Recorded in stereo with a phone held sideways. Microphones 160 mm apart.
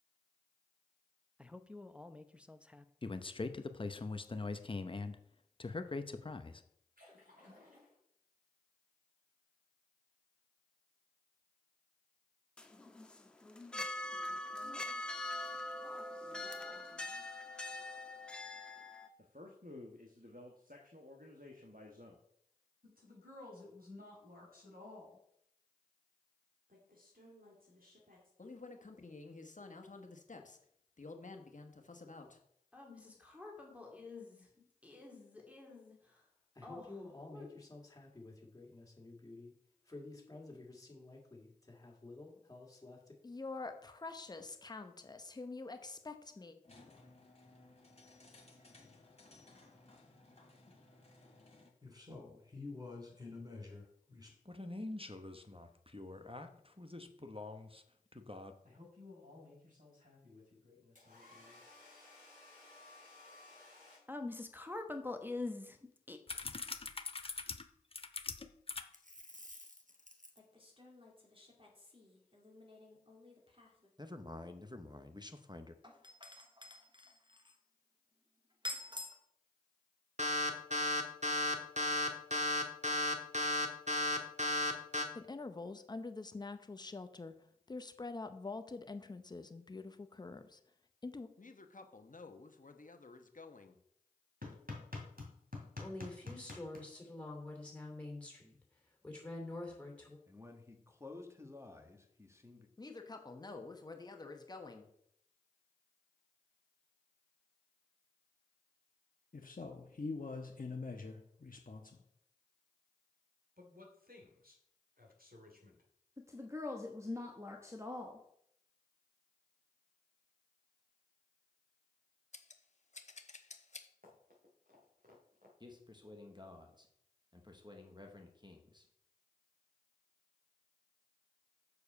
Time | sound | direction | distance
1.4 | a man speaking | 10° right (ahead or behind) | 0.6 m
3.0 | a man speaking | 35° left (ahead or behind) | 0.7 m
7.0 | a splash | 75° right (ahead or behind) | 5 m
12.6 | a chime | 5° left (ahead or behind) | 0.8 m
19.2 | a man speaking | 70° right (ahead or behind) | 1.1 m
22.8 | a woman speaking | 75° right (ahead or behind) | 5 m
26.7 | a woman speaking | 75° right (ahead or behind) | 2 m
28.4 | a man speaking | 55° left (ahead or behind) | 1.3 m
32.7 | a woman speaking | 10° right (ahead or behind) | 2 m
36.5 | a man speaking | 25° left (ahead or behind) | 2 m
43.2 | a woman speaking | 25° left (ahead or behind) | 0.9 m
46.6 | a squeak | 45° left (ahead or behind) | 1.5 m
51.8 | a man speaking | 25° right (ahead or behind) | 3.5 m
54.5 | a man speaking | 40° right (ahead or behind) | 0.8 m
58.6 | a man speaking | 70° right (ahead or behind) | 6 m
61.0 | a hair dryer | 65° right (ahead or behind) | 5.5 m
64.1 | a woman speaking | 15° right (ahead or behind) | 1.0 m
66.3 | typing on a keyboard | 40° left (ahead or behind) | 0.6 m
68.9 | a dropped coin | 60° right (ahead or behind) | 1.3 m
70.3 | a woman speaking | 40° right (ahead or behind) | 2.5 m
74.0 | a man speaking | 30° right (ahead or behind) | 0.7 m
75.8 | a doorbell | 30° right (ahead or behind) | 1.1 m
80.2 | an alarm | 50° right (ahead or behind) | 1.1 m
85.2 | a woman speaking | 30° left (ahead or behind) | 0.6 m
91.4 | a woman speaking | 60° left (ahead or behind) | 0.9 m
94.4 | hammering | 75° right (ahead or behind) | 2.5 m
95.8 | a woman speaking | 10° left (ahead or behind) | 2.5 m
100.3 | a man speaking | 20° right (ahead or behind) | 1.2 m
102.8 | a woman speaking | 25° left (ahead or behind) | 1.1 m
109.3 | a man speaking | 65° left (ahead or behind) | 0.9 m
113.6 | a man speaking | 80° right | 2 m
116.2 | a woman speaking | 20° right (ahead or behind) | 0.9 m
122.3 | scissors | 50° left (ahead or behind) | 0.8 m
124.0 | running footsteps | 75° right (ahead or behind) | 4.5 m
125.6 | a man speaking | 30° right (ahead or behind) | 1.1 m